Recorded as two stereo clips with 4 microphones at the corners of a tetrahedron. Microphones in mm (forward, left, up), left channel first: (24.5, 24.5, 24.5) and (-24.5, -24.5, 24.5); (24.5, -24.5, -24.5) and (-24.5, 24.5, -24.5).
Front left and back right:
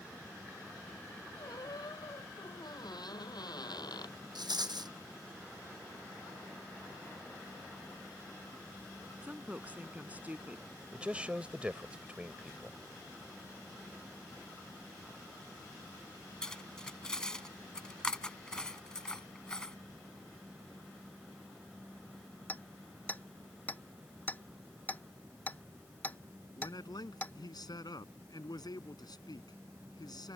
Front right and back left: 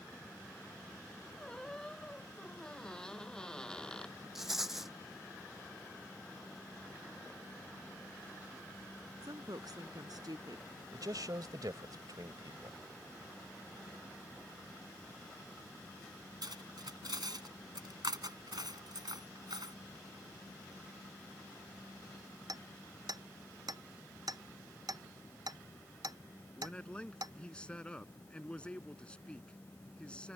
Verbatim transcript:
Some folks think I'm stupid. It just shows the difference between people. When at length he sat up and was able to speak, his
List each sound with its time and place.
1.4 s a squeak: 35° left
4.3 s a rattle: 140° right
9.2 s a woman speaking: 155° left
10.9 s a man speaking: 155° left
16.4 s cutlery clinking: 125° left
22.5 s hammering: 110° left
26.6 s a man speaking: 30° left